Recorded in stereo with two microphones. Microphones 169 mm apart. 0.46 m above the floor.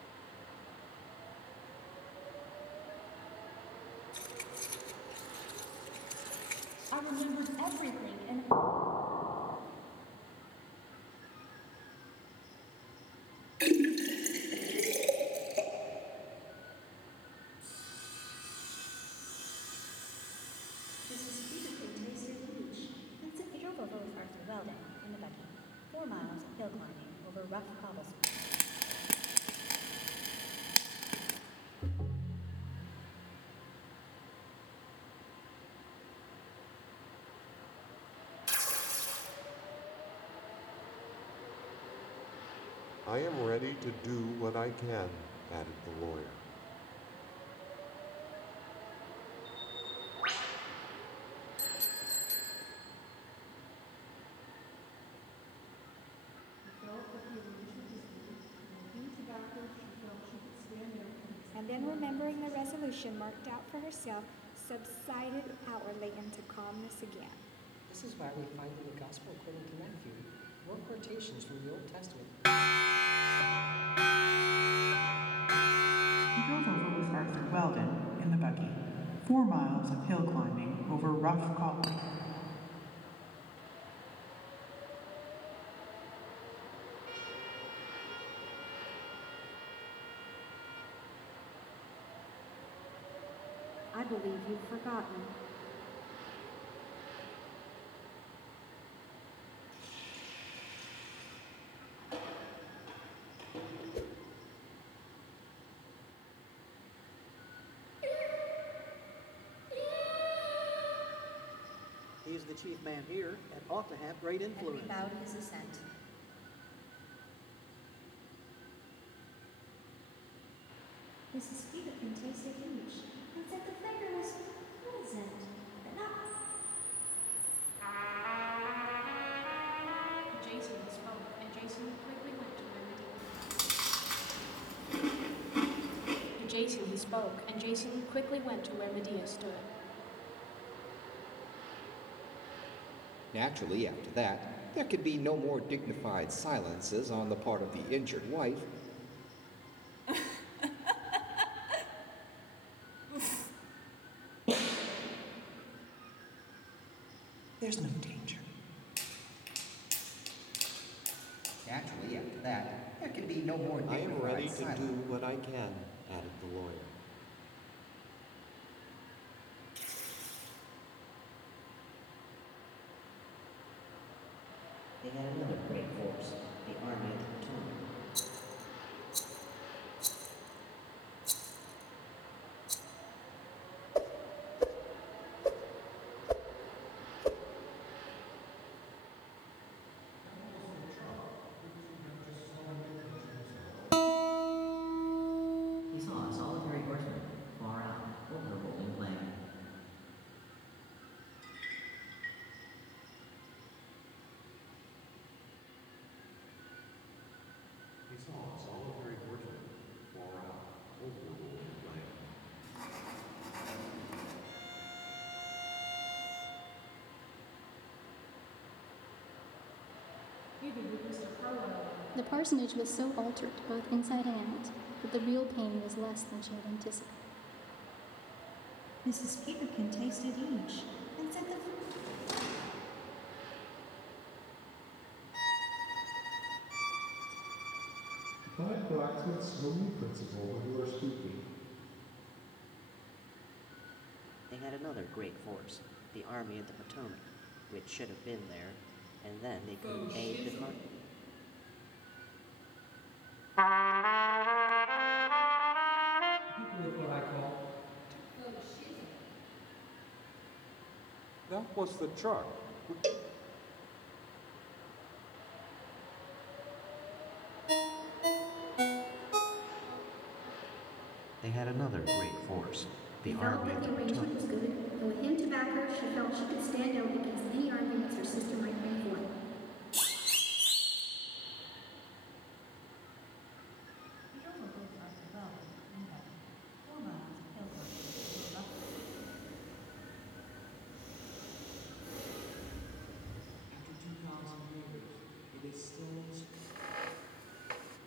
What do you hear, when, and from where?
4.1 s keys jangling: 25° left (ahead or behind), 0.9 m
6.9 s a woman speaking: 45° right (ahead or behind), 2.5 m
8.5 s an explosion: 35° left (ahead or behind), 0.6 m
13.6 s a splash: 85° right, 2.5 m
17.6 s sawing: 25° right (ahead or behind), 8 m
21.1 s a woman speaking: 15° left (ahead or behind), 7.5 m
23.5 s a woman speaking: 50° right (ahead or behind), 2 m
28.2 s frying: 60° right (ahead or behind), 0.7 m
31.8 s a ringtone: 20° right (ahead or behind), 0.5 m
38.5 s tearing paper: 20° right (ahead or behind), 1.3 m
43.1 s a man speaking: 20° left (ahead or behind), 0.7 m
49.5 s a bird: 70° right (ahead or behind), 4 m
51.6 s a bicycle bell: 45° right (ahead or behind), 5.5 m
56.6 s a woman speaking: 35° right (ahead or behind), 8.5 m
61.5 s a woman speaking: 40° right (ahead or behind), 0.9 m
67.9 s a man speaking: 60° right (ahead or behind), 1.5 m
72.5 s a siren: centre (ahead or behind), 7 m; by 76.3 s 20° left (ahead or behind), 6.5 m
76.4 s a woman speaking: 10° right (ahead or behind), 3 m
81.8 s a clink: 30° right (ahead or behind), 2 m
87.0 s a trumpet: 50° right (ahead or behind), 2.5 m
93.9 s a woman speaking: 10° right (ahead or behind), 1.0 m
99.7 s a running tap: 15° right (ahead or behind), 9.5 m
103.9 s a whoosh: 75° left (ahead or behind), 0.7 m
108.0 s singing: 40° left (ahead or behind), 3.5 m
112.2 s a man speaking: 20° right (ahead or behind), 0.7 m
114.6 s a woman speaking: 20° left (ahead or behind), 2.5 m
121.3 s a woman speaking: 70° right (ahead or behind), 9 m
126.2 s a camera shutter: 40° right (ahead or behind), 8 m
127.8 s a trumpet: 70° right (ahead or behind), 3.5 m
130.3 s a woman speaking: 5° left (ahead or behind), 4 m
133.2 s chewing: 5° right (ahead or behind), 2.5 m
136.4 s a woman speaking: 25° left (ahead or behind), 1.0 m
143.3 s a man speaking: 40° right (ahead or behind), 0.9 m
150.1 s a giggle: 50° right (ahead or behind), 0.8 m
154.5 s a snare drum: 40° right (ahead or behind), 6.5 m
157.6 s a woman speaking: 60° right (ahead or behind), 1.4 m
159.0 s a pop: 55° left (ahead or behind), 3.5 m
161.7 s a man speaking: 15° left (ahead or behind), 3 m
163.9 s a man speaking: 40° right (ahead or behind), 1.0 m
169.8 s tearing paper: 45° right (ahead or behind), 2.5 m
175.0 s a man speaking: 40° right (ahead or behind), 8 m
178.2 s a rattle: centre (ahead or behind), 0.8 m
183.9 s a whoosh: 20° left (ahead or behind), 0.9 m
190.2 s a man speaking: 80° right, 8 m
193.9 s a guitar: 40° right (ahead or behind), 1.0 m
195.9 s a man speaking: 20° right (ahead or behind), 6 m
201.4 s a clink: 80° right, 3.5 m
208.1 s a man speaking: 15° left (ahead or behind), 6.5 m
212.6 s writing: centre (ahead or behind), 3.5 m
214.4 s a violin: 20° right (ahead or behind), 1.3 m
220.6 s a woman speaking: 60° right (ahead or behind), 4 m
222.2 s a woman speaking: 25° right (ahead or behind), 0.9 m
229.1 s a woman speaking: 45° right (ahead or behind), 3 m
231.8 s a crack: 15° left (ahead or behind), 6.5 m
235.3 s a violin: 25° left (ahead or behind), 0.9 m
236.7 s a violin: 65° right (ahead or behind), 2.0 m
238.5 s a man speaking: 45° right (ahead or behind), 5 m
244.5 s a man speaking: 5° right (ahead or behind), 0.9 m
249.7 s a woman speaking: 70° right (ahead or behind), 6 m
253.6 s a trumpet: 10° left (ahead or behind), 0.6 m
256.5 s a man speaking: 50° left (ahead or behind), 2.5 m
258.3 s a woman speaking: 35° left (ahead or behind), 4.5 m
261.5 s a man speaking: 20° right (ahead or behind), 0.8 m
263.0 s a cowbell: 45° right (ahead or behind), 0.6 m
267.7 s a ringtone: 80° right, 0.8 m
271.4 s a man speaking: 5° right (ahead or behind), 1.1 m
273.2 s a woman speaking: 75° right (ahead or behind), 5.5 m
279.9 s a siren: centre (ahead or behind), 4.5 m; by 281.0 s 20° left (ahead or behind), 4.5 m
284.3 s a woman speaking: 40° right (ahead or behind), 2.5 m
287.6 s breathing: 10° right (ahead or behind), 6 m
293.7 s a woman speaking: 50° right (ahead or behind), 4 m
296.5 s a crack: 60° right (ahead or behind), 0.8 m